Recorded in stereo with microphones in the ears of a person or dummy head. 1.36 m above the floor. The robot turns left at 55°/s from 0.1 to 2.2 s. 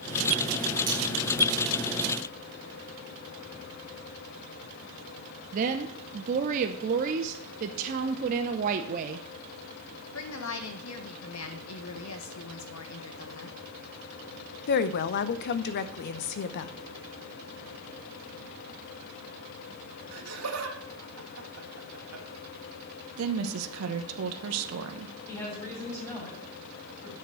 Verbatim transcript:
Then, glory of glories, the town put in a white way. Bring the light in here, he commanded eagerly as he once more entered the hut. Very well, I will come directly and see about it. Then Missus Cutter told her story. He has reason to know it.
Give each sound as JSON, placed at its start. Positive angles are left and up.
{"t": 0.9, "sound": "cutlery clinking", "side_deg": -20, "distance_m": 3.0}
{"t": 5.5, "sound": "a woman speaking", "side_deg": -45, "distance_m": 0.7}
{"t": 10.1, "sound": "a woman speaking", "side_deg": 75, "distance_m": 1.4}
{"t": 14.7, "sound": "a woman speaking", "side_deg": 60, "distance_m": 0.7}
{"t": 20.1, "sound": "laughter", "side_deg": -85, "distance_m": 1.9}
{"t": 23.2, "sound": "a woman speaking", "side_deg": -85, "distance_m": 1.0}
{"t": 25.3, "sound": "a woman speaking", "side_deg": 20, "distance_m": 3.0}